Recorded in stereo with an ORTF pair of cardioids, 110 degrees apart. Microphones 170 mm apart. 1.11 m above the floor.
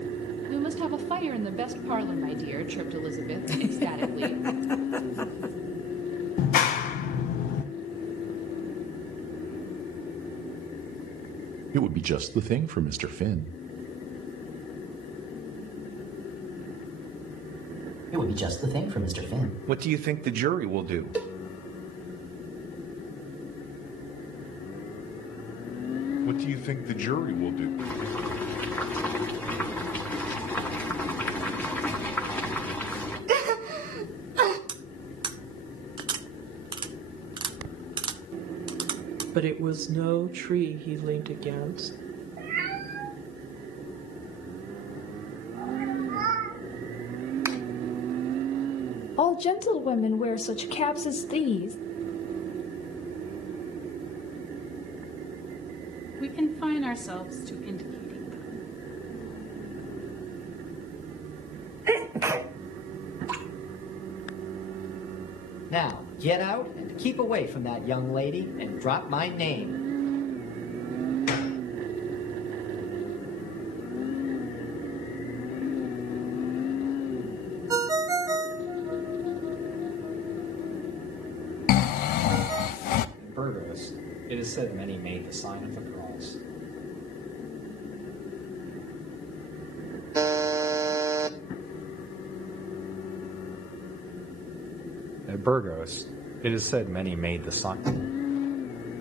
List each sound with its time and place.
0.5 s a woman speaking: 40° right, 1.2 m
3.5 s a giggle: 15° left, 0.7 m
6.4 s a clap: 65° left, 0.9 m
11.7 s a man speaking: 60° right, 0.7 m
18.1 s a man speaking: 25° right, 2.5 m
19.7 s a man speaking: 65° right, 0.8 m
21.1 s a cowbell: 10° right, 0.5 m
26.2 s a man speaking: 55° left, 0.7 m
27.8 s boiling: 10° left, 1.3 m
33.3 s a gasp: 60° right, 1.0 m
34.7 s cutlery clinking: 30° right, 0.7 m
39.4 s a woman speaking: 70° right, 0.8 m
42.4 s a cat meowing: 65° right, 1.1 m
47.5 s a finger snap: 20° right, 2.5 m
49.2 s a woman speaking: 40° left, 0.8 m
56.2 s a woman speaking: 5° left, 1.5 m
61.9 s a sneeze: 15° right, 0.8 m
63.3 s dripping: 15° right, 1.9 m
65.7 s a man speaking: 55° left, 1.1 m
71.3 s a gunshot: 60° left, 0.8 m
77.7 s a ringtone: 20° right, 0.5 m
81.7 s snoring: 70° left, 0.5 m
83.2 s a man speaking: 40° right, 1.6 m
90.2 s a buzzer: 20° right, 0.6 m
95.3 s a man speaking: 10° right, 0.5 m
97.8 s knocking: 20° right, 1.5 m